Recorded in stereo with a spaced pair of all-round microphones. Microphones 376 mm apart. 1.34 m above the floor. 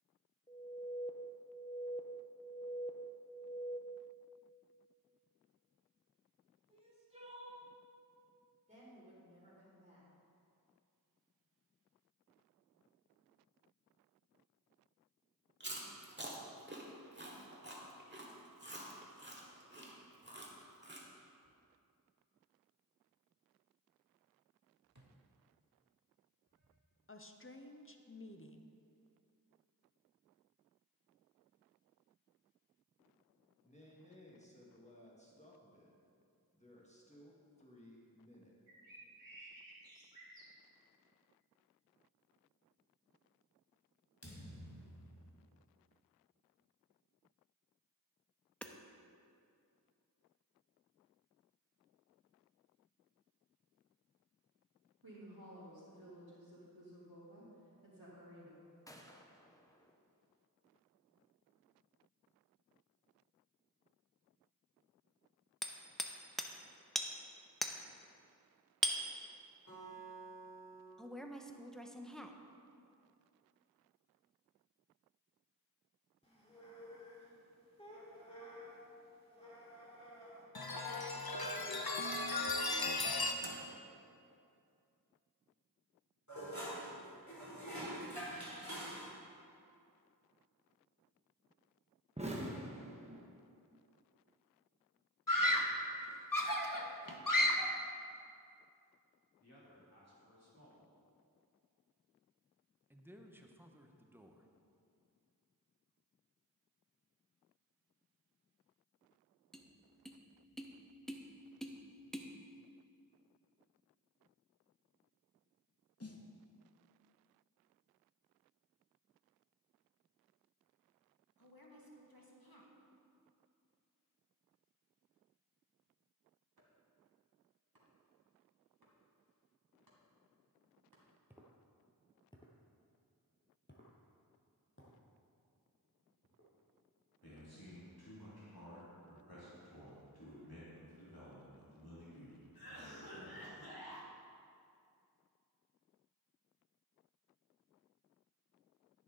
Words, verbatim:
Then he would never come back. A strange meeting. Nay, nay, said the lad, stop a bit. There are still three minutes. Green Hollows, the villages of Zubova and Zacharino. I'll wear my school dress and hat. There is your father at the door. I'll wear my school dress and hat. Seemed too much hard or present toil to admit of the development of lily beauty.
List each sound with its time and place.
0.5 s an alarm: 15° left (ahead or behind), 0.8 m
6.7 s crying: 15° right (ahead or behind), 1.6 m
8.7 s a woman speaking: 20° right (ahead or behind), 4 m
15.6 s chewing: 30° right (ahead or behind), 1.5 m
21.4 s a thud: 45° right (ahead or behind), 1.4 m
27.1 s a woman speaking: 35° left (ahead or behind), 0.6 m
33.6 s a man speaking: 20° left (ahead or behind), 1.7 m
38.7 s a bird: 65° right (ahead or behind), 2.5 m
44.2 s a thud: 40° left (ahead or behind), 2.5 m
48.6 s hammering: 5° left (ahead or behind), 0.6 m
55.0 s a woman speaking: 75° right (ahead or behind), 3 m
58.9 s a gunshot: 10° left (ahead or behind), 0.8 m
65.6 s hammering: centre (ahead or behind), 0.7 m
69.7 s a guitar: 45° left (ahead or behind), 4.5 m
71.0 s a woman speaking: centre (ahead or behind), 0.7 m
76.2 s a squeak: 15° left (ahead or behind), 1.9 m
80.5 s a chime: 75° left (ahead or behind), 0.7 m
83.4 s a microwave: 85° right, 1.0 m
86.3 s dishes clattering: 45° left (ahead or behind), 3 m
92.2 s an explosion: 15° right (ahead or behind), 1.1 m
95.3 s a scream: 55° left (ahead or behind), 1.1 m
99.4 s a man speaking: 40° left (ahead or behind), 3 m
102.9 s a man speaking: 5° right (ahead or behind), 0.8 m
109.5 s tapping: centre (ahead or behind), 0.7 m
116.0 s a snare drum: 40° left (ahead or behind), 0.8 m
121.4 s a woman speaking: 65° left (ahead or behind), 1.7 m
126.6 s chopping: 65° right (ahead or behind), 2.5 m
131.3 s footsteps: 5° right (ahead or behind), 1.4 m; by 136.5 s 35° left (ahead or behind), 3 m
137.2 s a man speaking: 70° left (ahead or behind), 2.5 m
142.6 s a cough: 70° left (ahead or behind), 2 m